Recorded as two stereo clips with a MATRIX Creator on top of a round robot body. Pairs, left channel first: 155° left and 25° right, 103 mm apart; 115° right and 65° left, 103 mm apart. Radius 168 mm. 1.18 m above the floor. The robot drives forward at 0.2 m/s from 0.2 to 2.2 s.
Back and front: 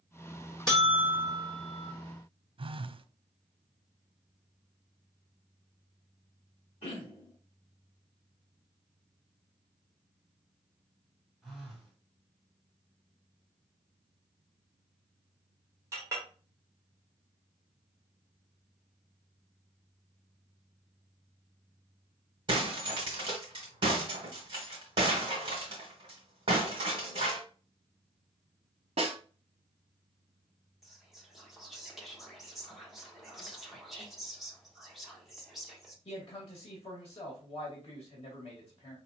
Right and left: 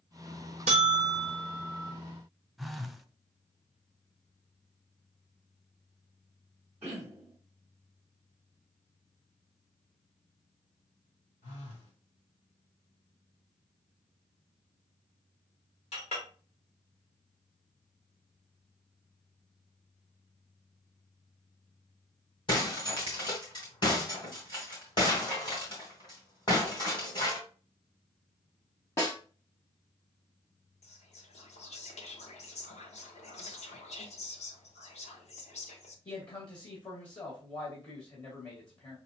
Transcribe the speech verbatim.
He had come to see for himself why the goose had never made its appearance.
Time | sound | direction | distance
0.7 | a buzzer | 75° left | 0.5 m
2.6 | a phone buzzing | 20° right | 0.6 m
6.8 | throat clearing | 140° left | 0.8 m
11.4 | a phone buzzing | 115° right | 0.9 m
15.9 | a clink | 85° right | 0.8 m
22.5 | breaking glass | 65° right | 1.0 m
29.0 | a snare drum | 50° right | 0.9 m
30.8 | whispering | 110° right | 1.2 m
36.0 | a man speaking | 160° right | 1.7 m